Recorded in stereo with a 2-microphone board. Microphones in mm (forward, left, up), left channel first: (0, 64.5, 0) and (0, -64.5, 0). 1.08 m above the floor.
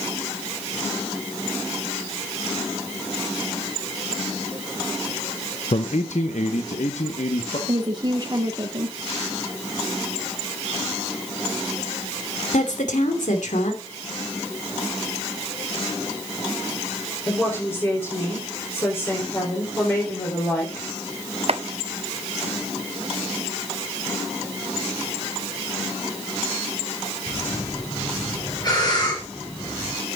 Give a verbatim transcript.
From eighteen eighty to eighteen eighty-five. It was a huge homeless shelter. That's the town, said Trot. If what you say to me, says Saint Clement, or maybe her the like.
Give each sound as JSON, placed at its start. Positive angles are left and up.
{"t": 5.7, "sound": "a man speaking", "side_deg": 60, "distance_m": 0.5}
{"t": 7.7, "sound": "a woman speaking", "side_deg": -35, "distance_m": 1.2}
{"t": 12.5, "sound": "a woman speaking", "side_deg": 85, "distance_m": 2.5}
{"t": 17.3, "sound": "a woman speaking", "side_deg": 20, "distance_m": 4.5}
{"t": 21.5, "sound": "chopping", "side_deg": -55, "distance_m": 0.6}
{"t": 27.3, "sound": "breathing", "side_deg": 35, "distance_m": 3.5}